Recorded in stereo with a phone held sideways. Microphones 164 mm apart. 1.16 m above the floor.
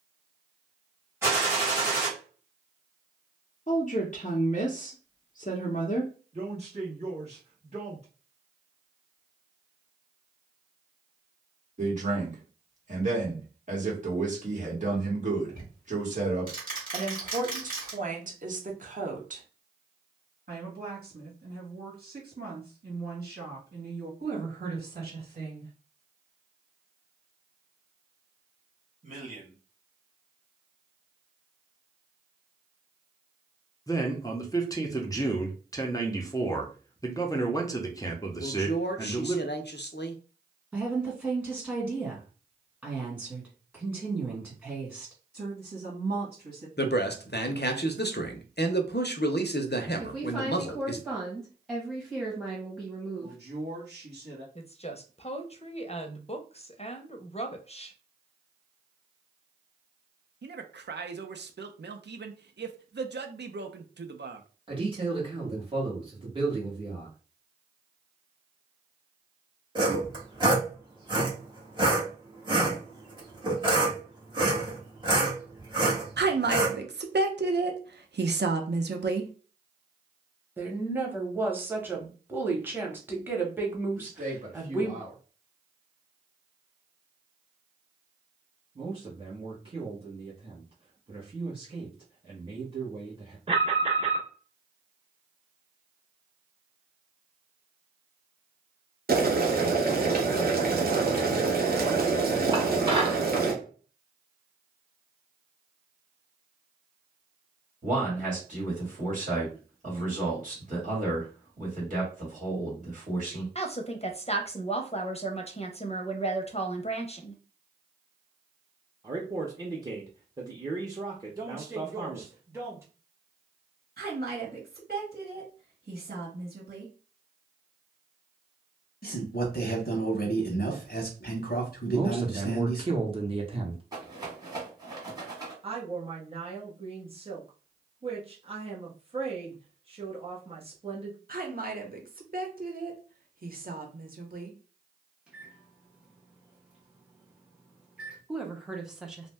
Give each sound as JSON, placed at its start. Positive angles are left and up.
{"t": 1.2, "sound": "a gunshot", "side_deg": -15, "distance_m": 1.4}
{"t": 3.7, "sound": "a woman speaking", "side_deg": 45, "distance_m": 0.5}
{"t": 6.3, "sound": "a man speaking", "side_deg": -40, "distance_m": 1.2}
{"t": 11.8, "sound": "a man speaking", "side_deg": -45, "distance_m": 1.4}
{"t": 15.5, "sound": "ticking", "side_deg": -55, "distance_m": 1.4}
{"t": 16.9, "sound": "a woman speaking", "side_deg": -50, "distance_m": 0.7}
{"t": 20.5, "sound": "a woman speaking", "side_deg": -60, "distance_m": 1.7}
{"t": 24.2, "sound": "a woman speaking", "side_deg": -65, "distance_m": 1.7}
{"t": 29.0, "sound": "a man speaking", "side_deg": -50, "distance_m": 0.9}
{"t": 33.9, "sound": "a man speaking", "side_deg": 20, "distance_m": 0.7}
{"t": 38.4, "sound": "a man speaking", "side_deg": 80, "distance_m": 0.5}
{"t": 40.7, "sound": "a woman speaking", "side_deg": -10, "distance_m": 1.7}
{"t": 45.3, "sound": "a woman speaking", "side_deg": -70, "distance_m": 1.4}
{"t": 46.8, "sound": "a man speaking", "side_deg": 75, "distance_m": 0.5}
{"t": 50.0, "sound": "a woman speaking", "side_deg": 0, "distance_m": 1.2}
{"t": 53.2, "sound": "a man speaking", "side_deg": -70, "distance_m": 1.5}
{"t": 54.5, "sound": "a woman speaking", "side_deg": 35, "distance_m": 0.5}
{"t": 60.4, "sound": "a man speaking", "side_deg": -80, "distance_m": 0.5}
{"t": 64.7, "sound": "a man speaking", "side_deg": -30, "distance_m": 1.3}
{"t": 69.8, "sound": "sawing", "side_deg": -25, "distance_m": 1.3}
{"t": 76.2, "sound": "a woman speaking", "side_deg": -75, "distance_m": 0.6}
{"t": 80.6, "sound": "a woman speaking", "side_deg": -10, "distance_m": 0.9}
{"t": 84.0, "sound": "a man speaking", "side_deg": -45, "distance_m": 1.3}
{"t": 88.8, "sound": "a man speaking", "side_deg": -30, "distance_m": 1.1}
{"t": 93.5, "sound": "an alarm", "side_deg": -35, "distance_m": 1.4}
{"t": 99.1, "sound": "boiling", "side_deg": -60, "distance_m": 0.8}
{"t": 102.5, "sound": "dishes clattering", "side_deg": -30, "distance_m": 0.9}
{"t": 107.8, "sound": "a man speaking", "side_deg": -50, "distance_m": 1.6}
{"t": 113.5, "sound": "a woman speaking", "side_deg": 35, "distance_m": 0.5}
{"t": 119.0, "sound": "a man speaking", "side_deg": -25, "distance_m": 0.6}
{"t": 121.3, "sound": "a man speaking", "side_deg": -15, "distance_m": 1.3}
{"t": 124.0, "sound": "a woman speaking", "side_deg": -65, "distance_m": 1.8}
{"t": 129.0, "sound": "a man speaking", "side_deg": 75, "distance_m": 0.7}
{"t": 131.9, "sound": "a man speaking", "side_deg": -35, "distance_m": 0.7}
{"t": 133.9, "sound": "a rattle", "side_deg": -25, "distance_m": 1.5}
{"t": 135.6, "sound": "a woman speaking", "side_deg": -35, "distance_m": 1.0}
{"t": 141.3, "sound": "a woman speaking", "side_deg": -55, "distance_m": 0.8}
{"t": 145.3, "sound": "a microwave", "side_deg": -5, "distance_m": 0.9}
{"t": 148.3, "sound": "a woman speaking", "side_deg": -5, "distance_m": 0.7}